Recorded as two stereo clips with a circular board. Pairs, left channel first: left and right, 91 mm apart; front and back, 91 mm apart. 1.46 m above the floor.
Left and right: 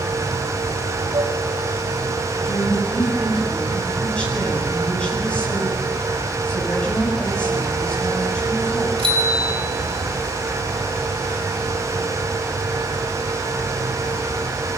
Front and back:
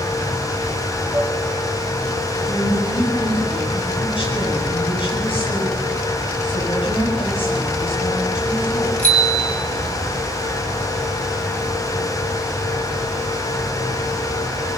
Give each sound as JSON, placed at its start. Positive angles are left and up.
{"t": 1.1, "sound": "a flute", "azimuth_deg": -110, "distance_m": 4.5}
{"t": 2.5, "sound": "a woman speaking", "azimuth_deg": 15, "distance_m": 9.0}
{"t": 9.0, "sound": "a bicycle bell", "azimuth_deg": -75, "distance_m": 5.0}